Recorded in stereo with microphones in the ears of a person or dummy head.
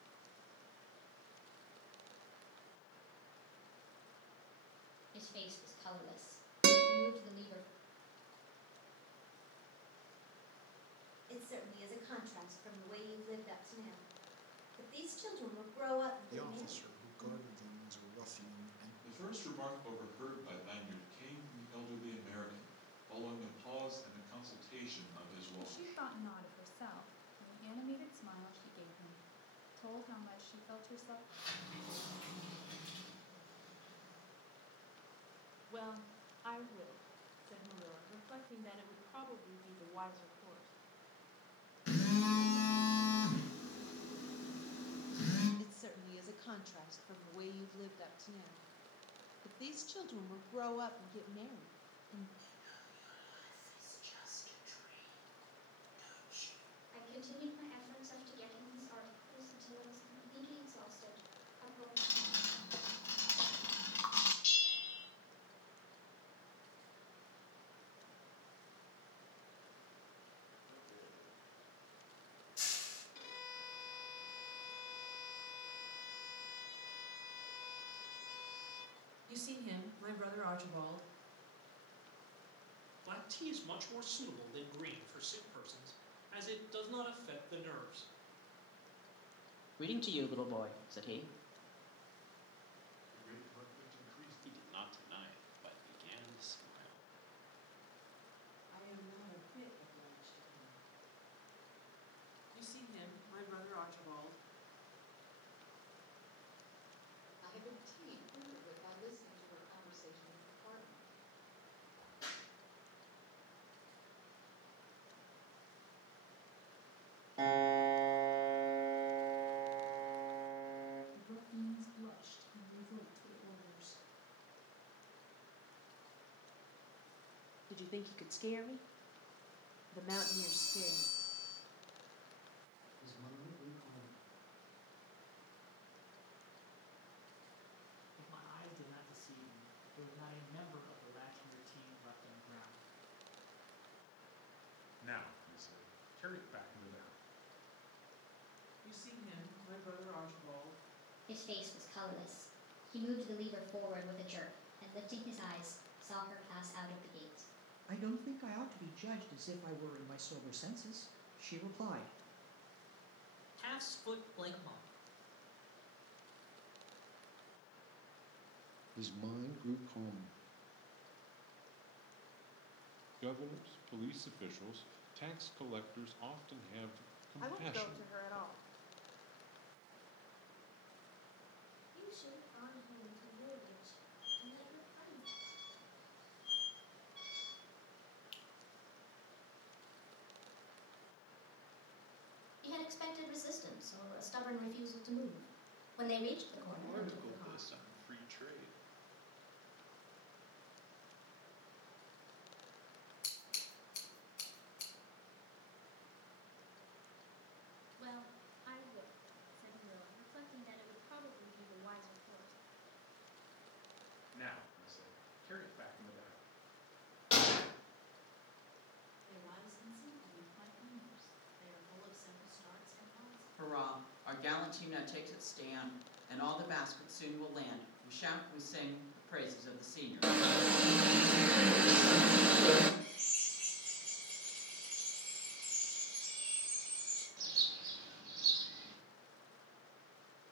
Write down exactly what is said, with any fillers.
His face was colorless. He moved the lever. It certainly is a contrast from the way you've lived up to now. But these children will grow up and be men. The officer who guarded them was a ruffian. And the first remark overheard by Lanyard came from the elderly American, following a pause and a consultation of his watch. She thought not of herself, and the animated smile she gave him told how much she felt herself. Well, I will, said Marilla, reflecting that it would probably be the wiser course. It certainly is a contrast from the way you've lived up to now. But these children will grow up and get married. And life is just a dream, don't you? I continued my efforts after getting these articles until I was completely exhausted. I wrote You see him, my brother Archibald. Black tea is much more suitable than green for sick persons, as it does not affect the nerves. Greeting to you, little boy, said he. The great Hartford increased. He did not deny it, but began to smile. I am not a bit obliged to him. You see him, my brother Archibald. I have obtained proof of it by listening to her conversation in the apartment. The ruffians blushed and revoked their orders. Did you think you could scare me? The mountaineer stared. His mother recalled. If my eyes did not deceive me, there was not a member of the Latchmere team left on the ground. Now, he said, carry it back into the house. You see him, my brother Archibald. His face was colorless. He moved the lever forward with a jerk, and lifting his eyes, saw her pass out of the gate. I don't think I ought to be judged as if I were in my sober senses, she replied. Half's foot blank monk. His mind grew calm. Governors, police officials, tax collectors often have compassion. I won't go to her at all. You should have gone home to Woolwich and never come. He had expected resistance or a stubborn refusal to move. When they reached the corner, an article this on free trade. Well, I will, said Will, reflecting that it would probably be the wiser course. Now, he said, carry it back into the house. Their lives and sympathy quite numerous. They are full of simple starts and halts. Hurrah! Our gallant team now takes its stand, and all the baskets soon will land. We shout, we sing the praises of the seniors.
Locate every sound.
5.1 s a woman speaking: 30° left (ahead or behind), 3 m
6.6 s a guitar: 55° right (ahead or behind), 0.6 m
11.3 s a woman speaking: 10° right (ahead or behind), 3 m
16.3 s a man speaking: 75° right (ahead or behind), 0.9 m
19.0 s a man speaking: 5° right (ahead or behind), 3 m
25.6 s a woman speaking: 45° left (ahead or behind), 0.8 m
31.3 s a sliding door: 30° left (ahead or behind), 3 m
35.7 s a woman speaking: 5° right (ahead or behind), 1.2 m
41.9 s a phone buzzing: 65° left (ahead or behind), 1.8 m
45.6 s a woman speaking: 30° left (ahead or behind), 0.7 m
52.4 s whispering: 15° left (ahead or behind), 2.5 m
56.9 s a woman speaking: centre (ahead or behind), 4.5 m
62.0 s dripping: 15° left (ahead or behind), 0.5 m
64.4 s a bell: 40° left (ahead or behind), 1.6 m
70.7 s a rattle: 70° left (ahead or behind), 1.5 m
73.2 s a violin: 45° left (ahead or behind), 1.3 m
79.3 s a woman speaking: 80° right, 1.3 m
83.1 s a man speaking: 60° right (ahead or behind), 1.3 m
89.8 s a man speaking: 30° left (ahead or behind), 0.9 m
93.1 s a man speaking: 5° left (ahead or behind), 4 m
94.5 s a man speaking: 40° right (ahead or behind), 0.9 m
98.7 s a woman speaking: 50° left (ahead or behind), 2.5 m
102.5 s a woman speaking: 65° left (ahead or behind), 1.1 m
107.4 s a woman speaking: 40° left (ahead or behind), 4.5 m
112.0 s a crack: 25° left (ahead or behind), 3.5 m
117.4 s a piano: 20° right (ahead or behind), 1.6 m
121.1 s a woman speaking: 60° left (ahead or behind), 2.0 m
127.7 s a woman speaking: 20° left (ahead or behind), 0.8 m
130.1 s a phone ringing: 55° left (ahead or behind), 3 m
133.0 s a man speaking: 15° left (ahead or behind), 4.5 m
138.2 s a man speaking: 60° left (ahead or behind), 1.4 m
145.0 s a man speaking: 60° left (ahead or behind), 1.1 m
148.8 s a woman speaking: 45° left (ahead or behind), 3 m
151.3 s a woman speaking: 5° right (ahead or behind), 2 m
157.9 s a man speaking: 50° right (ahead or behind), 0.6 m
163.6 s a man speaking: 65° left (ahead or behind), 1.4 m
168.9 s a man speaking: 45° right (ahead or behind), 0.6 m
173.2 s a man speaking: 30° right (ahead or behind), 0.6 m
177.4 s a woman speaking: 25° left (ahead or behind), 0.5 m
181.9 s a woman speaking: 75° left (ahead or behind), 3 m
184.2 s a squeak: 5° right (ahead or behind), 3.5 m
188.3 s a finger snap: 30° left (ahead or behind), 0.9 m
192.6 s a woman speaking: 85° left, 1.9 m
196.6 s a man speaking: 60° right (ahead or behind), 1.1 m
203.2 s scissors: 60° left (ahead or behind), 1.6 m
208.0 s a woman speaking: 60° right (ahead or behind), 1.1 m
214.3 s a man speaking: 20° left (ahead or behind), 3 m
217.3 s a gunshot: 35° left (ahead or behind), 1.1 m
219.3 s a woman speaking: 5° right (ahead or behind), 3 m
223.6 s a woman speaking: 70° left (ahead or behind), 2 m
230.2 s an alarm: 5° right (ahead or behind), 0.7 m
233.0 s a drill: 10° left (ahead or behind), 3 m
237.4 s a bird: 20° right (ahead or behind), 2 m